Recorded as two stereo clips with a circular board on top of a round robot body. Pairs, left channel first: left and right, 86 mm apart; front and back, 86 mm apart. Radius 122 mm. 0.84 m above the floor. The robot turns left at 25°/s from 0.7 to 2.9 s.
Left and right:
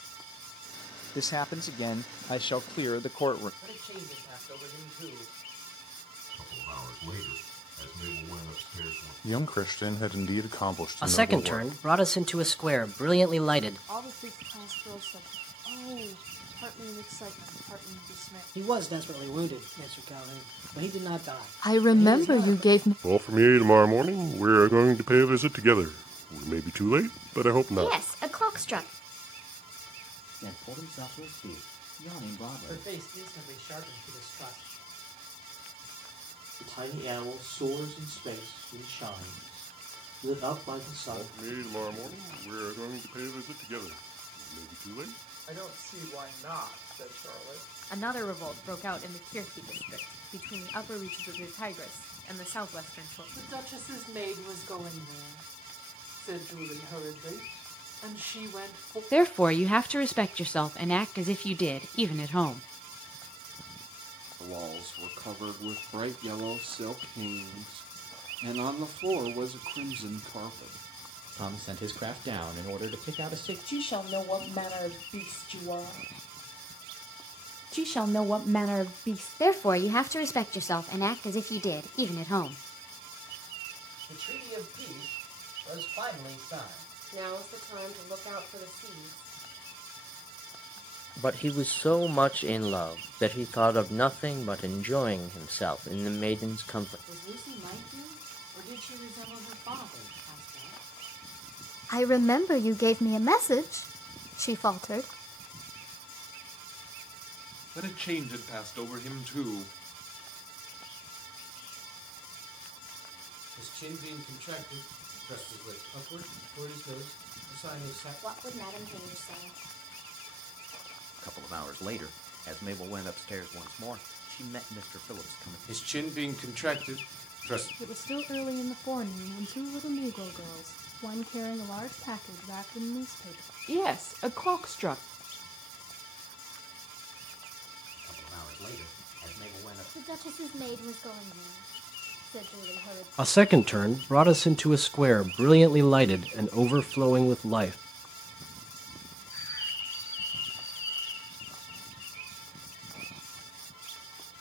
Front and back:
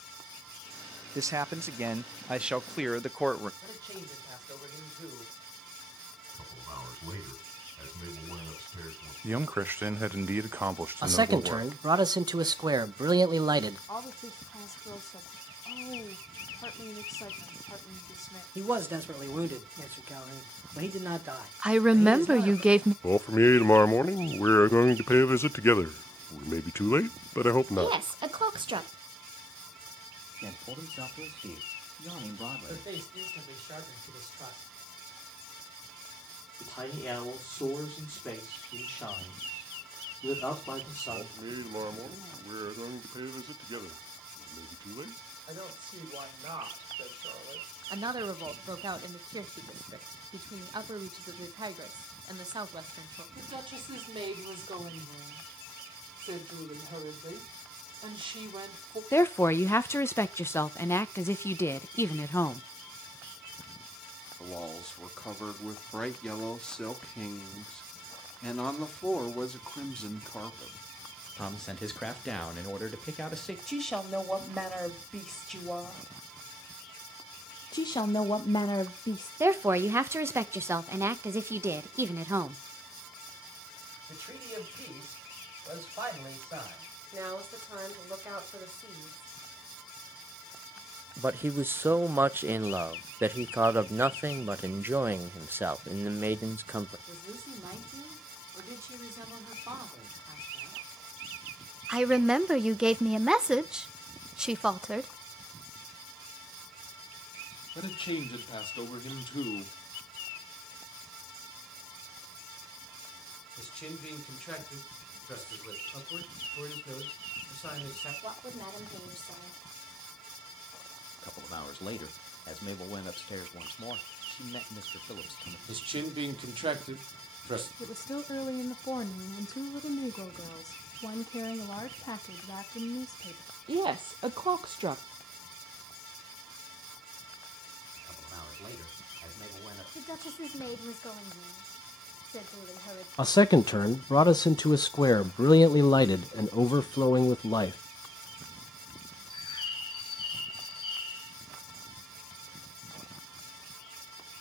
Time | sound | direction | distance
1.1 | a man speaking | 135° left | 0.5 m
3.6 | a man speaking | 135° right | 7 m
6.3 | a man speaking | 135° right | 7.5 m
9.2 | a man speaking | 115° left | 0.6 m
11.0 | a man speaking | 175° left | 0.9 m
13.9 | a woman speaking | 45° right | 1.6 m
18.6 | a man speaking | 115° right | 2.0 m
21.6 | a woman speaking | 105° left | 0.6 m
23.0 | a man speaking | 45° right | 0.6 m
27.8 | a woman speaking | 170° right | 1.2 m
30.4 | a man speaking | 100° left | 1.6 m
32.7 | a man speaking | 135° right | 3 m
36.6 | a man speaking | 75° right | 3.5 m
41.1 | a man speaking | 145° right | 1.3 m
45.5 | a woman speaking | 155° right | 4 m
47.9 | a woman speaking | 155° left | 1.0 m
53.4 | a woman speaking | 155° right | 4 m
59.1 | a woman speaking | 25° left | 1.0 m
64.4 | a man speaking | 80° right | 1.7 m
71.4 | a man speaking | 85° right | 1.3 m
73.7 | a woman speaking | 90° left | 1.9 m
77.7 | a woman speaking | 5° left | 1.2 m
79.4 | a woman speaking | 130° left | 1.3 m
84.1 | a man speaking | 120° right | 7 m
87.1 | a woman speaking | 115° right | 4.5 m
91.2 | a man speaking | 145° left | 0.8 m
97.1 | a woman speaking | 125° right | 3.5 m
101.9 | a woman speaking | 105° left | 0.8 m
107.8 | a man speaking | 10° left | 2 m
113.6 | a man speaking | 80° right | 5 m
118.2 | a woman speaking | 150° right | 4.5 m
121.2 | a man speaking | 25° right | 1.2 m
125.7 | a man speaking | 175° right | 2.5 m
127.8 | a woman speaking | 45° left | 1.2 m
133.7 | a woman speaking | 175° left | 0.7 m
138.0 | a man speaking | 130° left | 3.5 m
139.9 | a woman speaking | 55° right | 1.7 m
143.2 | a man speaking | 5° left | 0.5 m
149.3 | a bird | 30° left | 1.2 m